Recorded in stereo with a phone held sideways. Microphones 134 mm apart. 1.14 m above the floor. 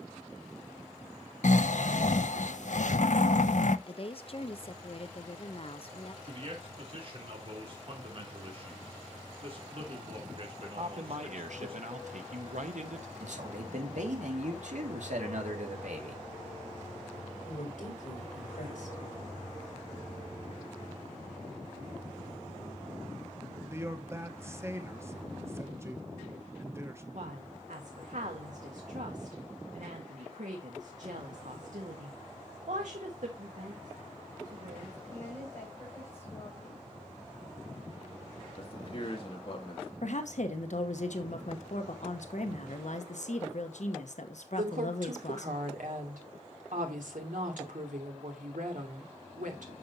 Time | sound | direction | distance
1.4 | snoring | 65° left (ahead or behind) | 0.5 m
3.9 | a woman speaking | 45° left (ahead or behind) | 0.7 m
6.2 | a man speaking | 45° right (ahead or behind) | 3 m
10.8 | a man speaking | 65° right (ahead or behind) | 1.0 m
13.2 | a man speaking | 65° right (ahead or behind) | 1.8 m
17.4 | a woman speaking | 70° left (ahead or behind) | 4.5 m
23.7 | a man speaking | 20° right (ahead or behind) | 1.1 m
27.1 | a woman speaking | 70° right (ahead or behind) | 1.4 m
33.4 | a woman speaking | 70° right (ahead or behind) | 1.9 m
35.0 | a woman speaking | 15° left (ahead or behind) | 6.5 m
38.6 | a man speaking | 40° left (ahead or behind) | 2.5 m
40.0 | a woman speaking | 65° left (ahead or behind) | 1.1 m
44.5 | a woman speaking | 80° right | 2.5 m